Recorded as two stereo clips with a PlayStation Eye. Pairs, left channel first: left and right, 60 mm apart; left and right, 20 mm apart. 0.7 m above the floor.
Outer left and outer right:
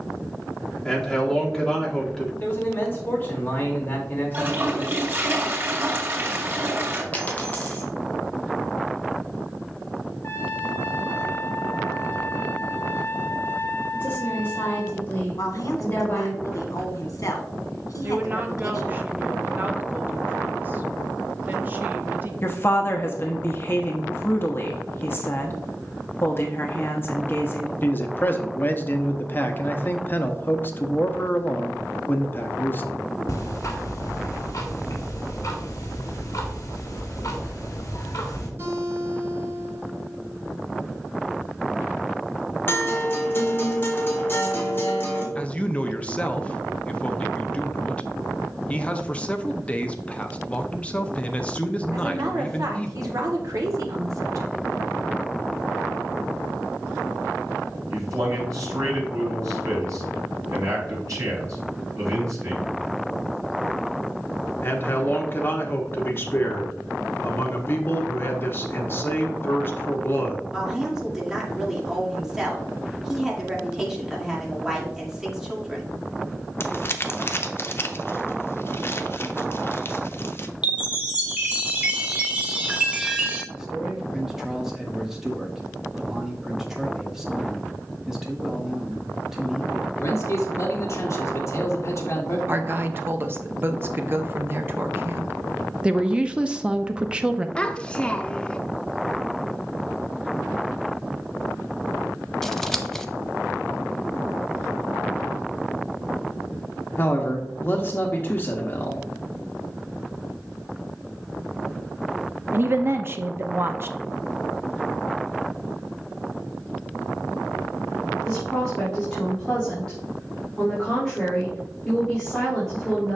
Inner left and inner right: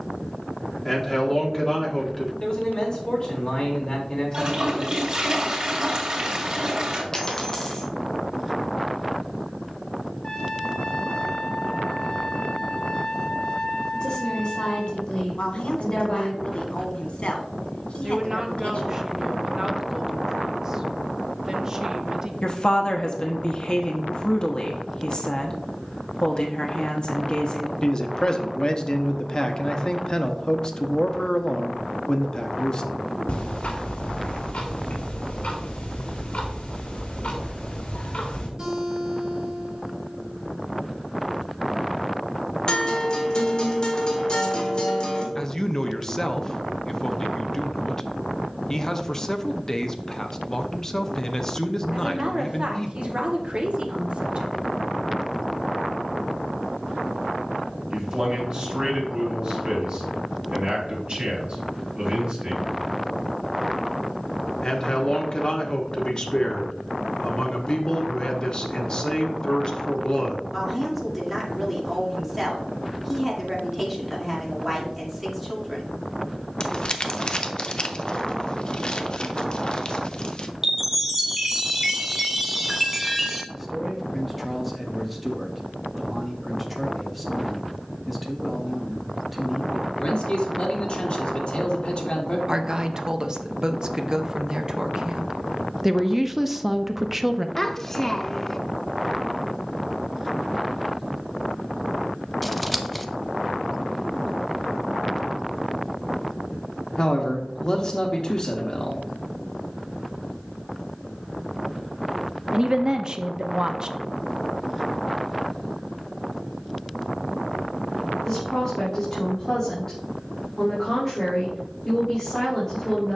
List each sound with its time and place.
0.8 s a man speaking: 10° left (ahead or behind), 1.9 m
2.4 s a man speaking: 35° left (ahead or behind), 2.5 m
4.3 s a toilet flushing: 40° right (ahead or behind), 1.9 m
7.1 s a dropped coin: 25° left (ahead or behind), 1.5 m
10.2 s a trumpet: 40° left (ahead or behind), 0.7 m
13.9 s a woman speaking: 40° left (ahead or behind), 2.5 m
15.3 s a woman speaking: 70° left (ahead or behind), 1.6 m
18.0 s a woman speaking: 30° right (ahead or behind), 0.8 m
22.4 s a woman speaking: 40° left (ahead or behind), 0.8 m
27.8 s a man speaking: 35° left (ahead or behind), 0.7 m
33.3 s ticking: 70° left (ahead or behind), 1.5 m
38.6 s a guitar: 35° right (ahead or behind), 3 m
42.7 s a guitar: 40° left (ahead or behind), 1.8 m
45.4 s a man speaking: 25° left (ahead or behind), 0.6 m
51.9 s a woman speaking: 65° right (ahead or behind), 1.6 m
57.9 s a man speaking: 65° right (ahead or behind), 3 m
64.6 s a man speaking: 40° left (ahead or behind), 1.0 m
70.5 s a woman speaking: 5° right (ahead or behind), 2 m
76.6 s crumpling: 40° left (ahead or behind), 0.6 m
80.6 s a chime: 20° right (ahead or behind), 1.1 m
83.5 s a man speaking: 5° right (ahead or behind), 1.4 m
90.0 s a man speaking: 55° left (ahead or behind), 1.7 m
92.5 s a woman speaking: 35° right (ahead or behind), 0.7 m
95.8 s a woman speaking: 15° right (ahead or behind), 0.5 m
97.6 s a child speaking: 15° left (ahead or behind), 0.7 m
102.4 s scissors: 5° left (ahead or behind), 0.6 m
107.0 s a man speaking: 35° left (ahead or behind), 0.8 m
112.5 s a woman speaking: 40° right (ahead or behind), 0.6 m
118.2 s a woman speaking: 15° left (ahead or behind), 2.5 m